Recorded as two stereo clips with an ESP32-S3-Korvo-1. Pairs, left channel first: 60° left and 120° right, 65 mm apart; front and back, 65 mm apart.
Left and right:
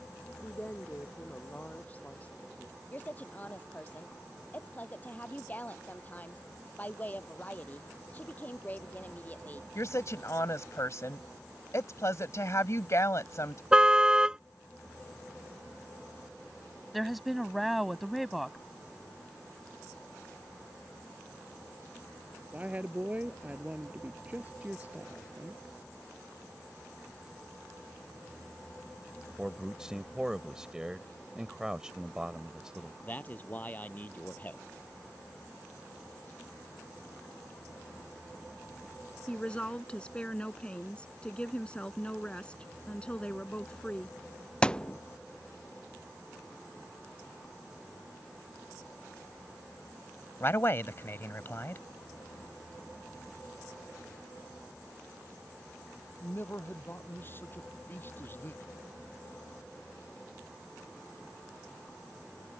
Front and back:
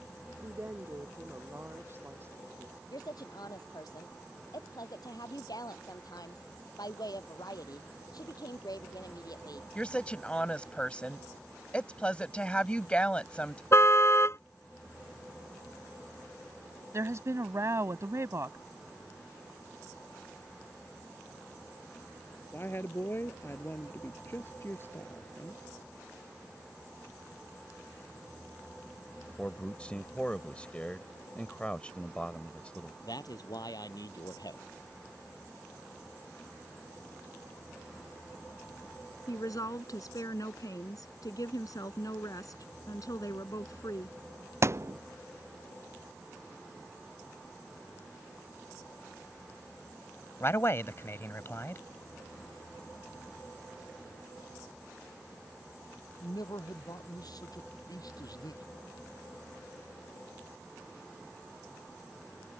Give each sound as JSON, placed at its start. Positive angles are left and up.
{"t": 0.4, "sound": "a woman speaking", "azimuth_deg": 125}
{"t": 2.9, "sound": "a woman speaking", "azimuth_deg": -5}
{"t": 9.8, "sound": "a woman speaking", "azimuth_deg": 65}
{"t": 13.7, "sound": "a car horn", "azimuth_deg": -45}
{"t": 16.9, "sound": "a woman speaking", "azimuth_deg": 150}
{"t": 22.5, "sound": "a woman speaking", "azimuth_deg": -55}
{"t": 29.4, "sound": "a man speaking", "azimuth_deg": -55}
{"t": 33.0, "sound": "a man speaking", "azimuth_deg": 0}
{"t": 39.3, "sound": "a woman speaking", "azimuth_deg": -10}
{"t": 44.6, "sound": "a thud", "azimuth_deg": 135}
{"t": 50.4, "sound": "a man speaking", "azimuth_deg": 25}
{"t": 56.2, "sound": "a man speaking", "azimuth_deg": 5}